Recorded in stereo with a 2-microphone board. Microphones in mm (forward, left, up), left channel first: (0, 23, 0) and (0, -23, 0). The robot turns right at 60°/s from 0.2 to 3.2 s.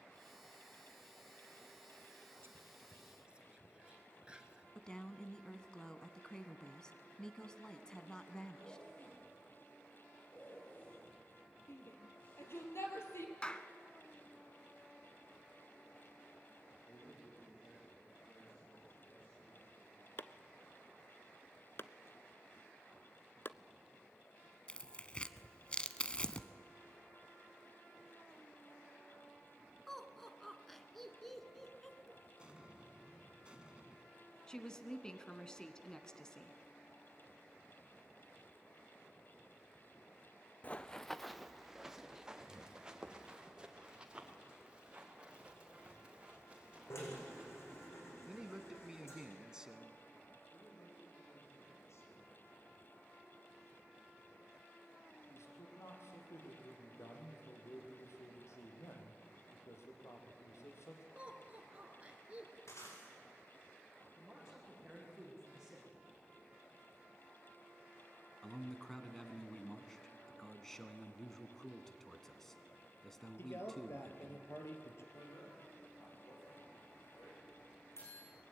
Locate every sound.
2.4 s whispering: 55° right (ahead or behind), 2.5 m; by 4.7 s 20° right (ahead or behind), 2.5 m
4.8 s a woman speaking: 15° left (ahead or behind), 1.0 m
8.6 s a zipper: 30° left (ahead or behind), 7.5 m
11.7 s a shout: 65° left (ahead or behind), 3.5 m
13.4 s a clap: 20° left (ahead or behind), 1.0 m
16.9 s a man speaking: 55° left (ahead or behind), 8.5 m
20.2 s chopping: 55° left (ahead or behind), 0.6 m
24.7 s tearing paper: 25° left (ahead or behind), 0.8 m
29.9 s laughter: 5° left (ahead or behind), 1.8 m
32.4 s an explosion: 20° right (ahead or behind), 1.5 m
34.5 s a woman speaking: 15° left (ahead or behind), 1.6 m
40.6 s running footsteps: 30° left (ahead or behind), 0.5 m; by 47.9 s 25° right (ahead or behind), 7 m
46.9 s a drill: 70° left (ahead or behind), 7 m
48.3 s a man speaking: 15° right (ahead or behind), 1.1 m
50.5 s a man speaking: 70° left (ahead or behind), 7.5 m
55.3 s a man speaking: 75° left (ahead or behind), 5 m
61.1 s laughter: 25° right (ahead or behind), 2.5 m
62.7 s breaking glass: 80° left, 8.5 m
64.2 s a man speaking: 10° right (ahead or behind), 8 m
68.4 s a man speaking: 10° left (ahead or behind), 1.8 m
73.4 s a man speaking: 60° left (ahead or behind), 3.5 m
75.2 s a bicycle bell: 70° left (ahead or behind), 8.5 m